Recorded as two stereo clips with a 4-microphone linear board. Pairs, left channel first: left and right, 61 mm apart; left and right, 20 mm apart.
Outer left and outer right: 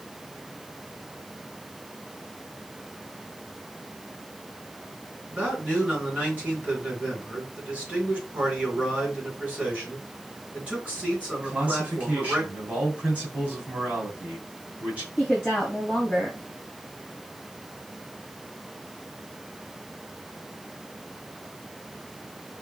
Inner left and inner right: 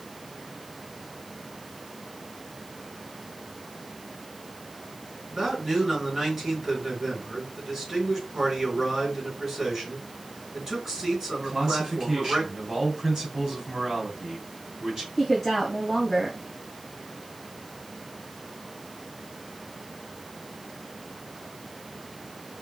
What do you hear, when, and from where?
5.3 s a man speaking: 25° right (ahead or behind), 3.5 m
11.4 s a man speaking: 25° right (ahead or behind), 2.5 m
15.2 s a woman speaking: 10° right (ahead or behind), 1.6 m